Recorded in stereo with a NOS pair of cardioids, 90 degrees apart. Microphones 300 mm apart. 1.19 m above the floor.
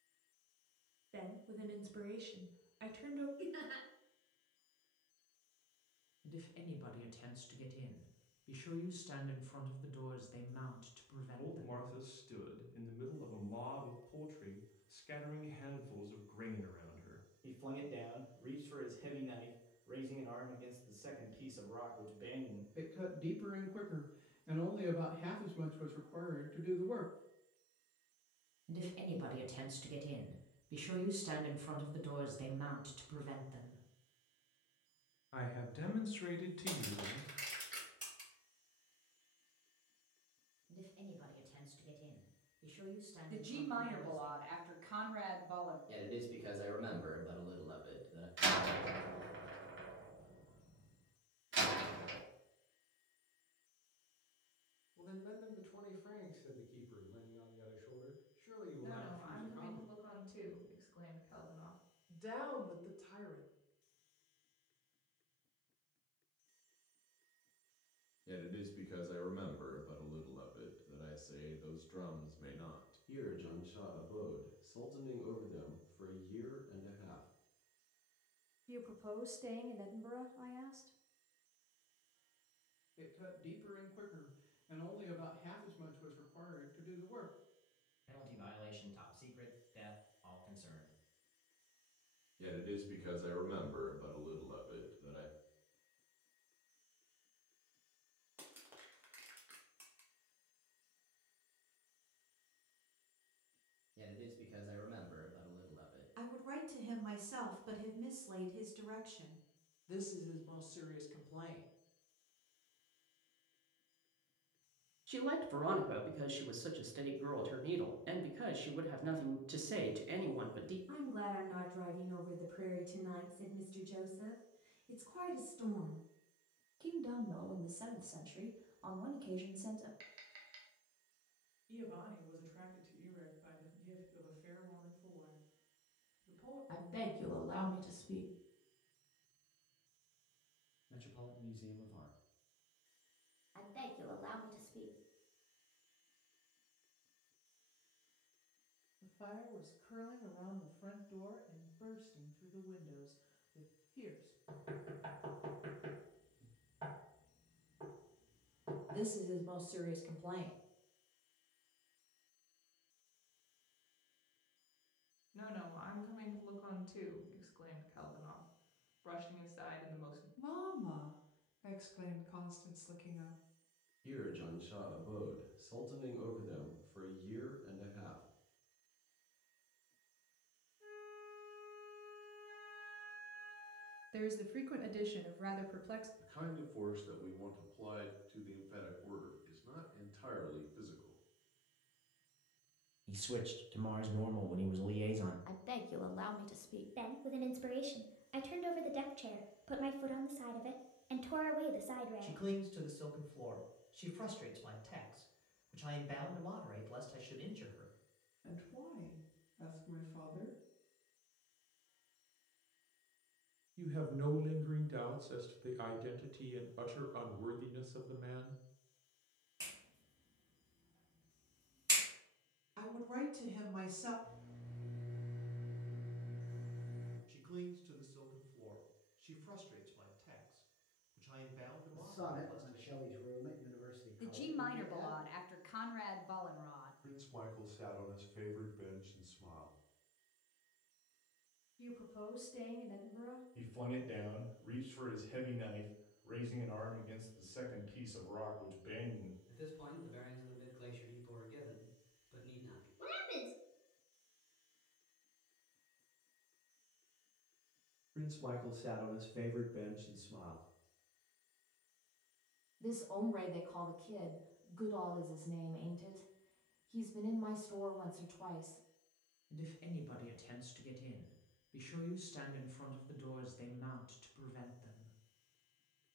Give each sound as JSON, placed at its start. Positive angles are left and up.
{"t": 1.1, "sound": "a woman speaking", "azimuth_deg": -35, "distance_m": 0.7}
{"t": 3.4, "sound": "laughter", "azimuth_deg": -40, "distance_m": 1.4}
{"t": 6.2, "sound": "a woman speaking", "azimuth_deg": 50, "distance_m": 0.7}
{"t": 11.4, "sound": "a man speaking", "azimuth_deg": 30, "distance_m": 0.9}
{"t": 17.4, "sound": "a man speaking", "azimuth_deg": -10, "distance_m": 1.6}
{"t": 22.8, "sound": "a man speaking", "azimuth_deg": -5, "distance_m": 0.9}
{"t": 28.7, "sound": "a woman speaking", "azimuth_deg": -55, "distance_m": 1.1}
{"t": 35.3, "sound": "a man speaking", "azimuth_deg": 40, "distance_m": 0.7}
{"t": 36.7, "sound": "crushing", "azimuth_deg": -25, "distance_m": 1.8}
{"t": 40.7, "sound": "a woman speaking", "azimuth_deg": -45, "distance_m": 1.0}
{"t": 43.3, "sound": "a woman speaking", "azimuth_deg": -70, "distance_m": 0.9}
{"t": 45.9, "sound": "a man speaking", "azimuth_deg": -20, "distance_m": 1.2}
{"t": 48.4, "sound": "a door slam", "azimuth_deg": -40, "distance_m": 0.7}
{"t": 55.0, "sound": "a man speaking", "azimuth_deg": 55, "distance_m": 0.9}
{"t": 58.8, "sound": "a woman speaking", "azimuth_deg": 30, "distance_m": 1.3}
{"t": 62.1, "sound": "a woman speaking", "azimuth_deg": 0, "distance_m": 1.6}
{"t": 68.3, "sound": "a man speaking", "azimuth_deg": 15, "distance_m": 0.9}
{"t": 73.1, "sound": "a man speaking", "azimuth_deg": 60, "distance_m": 0.7}
{"t": 78.7, "sound": "a woman speaking", "azimuth_deg": -10, "distance_m": 0.5}
{"t": 83.0, "sound": "a man speaking", "azimuth_deg": 25, "distance_m": 1.1}
{"t": 88.1, "sound": "a man speaking", "azimuth_deg": 5, "distance_m": 1.7}
{"t": 92.4, "sound": "a man speaking", "azimuth_deg": -35, "distance_m": 1.4}
{"t": 98.4, "sound": "crushing", "azimuth_deg": -5, "distance_m": 0.8}
{"t": 104.0, "sound": "a man speaking", "azimuth_deg": -50, "distance_m": 0.6}
{"t": 106.2, "sound": "a woman speaking", "azimuth_deg": -55, "distance_m": 0.7}
{"t": 109.9, "sound": "a woman speaking", "azimuth_deg": 50, "distance_m": 0.8}
{"t": 115.1, "sound": "a woman speaking", "azimuth_deg": -40, "distance_m": 0.7}
{"t": 120.9, "sound": "a woman speaking", "azimuth_deg": -15, "distance_m": 1.5}
{"t": 126.8, "sound": "a woman speaking", "azimuth_deg": -15, "distance_m": 0.9}
{"t": 130.0, "sound": "tapping", "azimuth_deg": -55, "distance_m": 0.6}
{"t": 131.7, "sound": "a woman speaking", "azimuth_deg": -35, "distance_m": 1.5}
{"t": 136.7, "sound": "a woman speaking", "azimuth_deg": 35, "distance_m": 0.7}
{"t": 140.9, "sound": "a man speaking", "azimuth_deg": 15, "distance_m": 0.8}
{"t": 143.6, "sound": "a woman speaking", "azimuth_deg": 5, "distance_m": 1.3}
{"t": 149.0, "sound": "a woman speaking", "azimuth_deg": 15, "distance_m": 0.6}
{"t": 154.5, "sound": "knocking", "azimuth_deg": -15, "distance_m": 0.8}
{"t": 158.9, "sound": "a woman speaking", "azimuth_deg": -5, "distance_m": 1.0}
{"t": 165.3, "sound": "a woman speaking", "azimuth_deg": 55, "distance_m": 0.8}
{"t": 170.4, "sound": "a woman speaking", "azimuth_deg": 70, "distance_m": 0.6}
{"t": 174.0, "sound": "a man speaking", "azimuth_deg": -5, "distance_m": 1.7}
{"t": 180.8, "sound": "a flute", "azimuth_deg": 20, "distance_m": 1.4}
{"t": 184.1, "sound": "a woman speaking", "azimuth_deg": -35, "distance_m": 0.6}
{"t": 186.2, "sound": "a man speaking", "azimuth_deg": -15, "distance_m": 1.5}
{"t": 193.1, "sound": "a man speaking", "azimuth_deg": -20, "distance_m": 0.5}
{"t": 195.5, "sound": "a woman speaking", "azimuth_deg": 65, "distance_m": 0.5}
{"t": 197.0, "sound": "a woman speaking", "azimuth_deg": -25, "distance_m": 0.5}
{"t": 202.2, "sound": "a man speaking", "azimuth_deg": 0, "distance_m": 1.7}
{"t": 208.4, "sound": "a woman speaking", "azimuth_deg": 30, "distance_m": 1.5}
{"t": 213.8, "sound": "a woman speaking", "azimuth_deg": -35, "distance_m": 0.6}
{"t": 219.6, "sound": "a clap", "azimuth_deg": -15, "distance_m": 1.4}
{"t": 222.8, "sound": "a woman speaking", "azimuth_deg": -25, "distance_m": 1.4}
{"t": 224.2, "sound": "a microwave", "azimuth_deg": 15, "distance_m": 1.8}
{"t": 227.3, "sound": "a man speaking", "azimuth_deg": -55, "distance_m": 1.2}
{"t": 231.9, "sound": "a man speaking", "azimuth_deg": 65, "distance_m": 0.8}
{"t": 234.2, "sound": "a woman speaking", "azimuth_deg": 50, "distance_m": 0.5}
{"t": 237.0, "sound": "a man speaking", "azimuth_deg": 0, "distance_m": 1.8}
{"t": 241.8, "sound": "a woman speaking", "azimuth_deg": 40, "distance_m": 0.8}
{"t": 243.6, "sound": "a man speaking", "azimuth_deg": 10, "distance_m": 1.7}
{"t": 249.5, "sound": "a man speaking", "azimuth_deg": 20, "distance_m": 1.8}
{"t": 253.0, "sound": "a woman speaking", "azimuth_deg": 25, "distance_m": 0.8}
{"t": 258.1, "sound": "a man speaking", "azimuth_deg": -10, "distance_m": 1.0}
{"t": 262.8, "sound": "a woman speaking", "azimuth_deg": 0, "distance_m": 1.2}
{"t": 269.5, "sound": "a woman speaking", "azimuth_deg": 30, "distance_m": 0.9}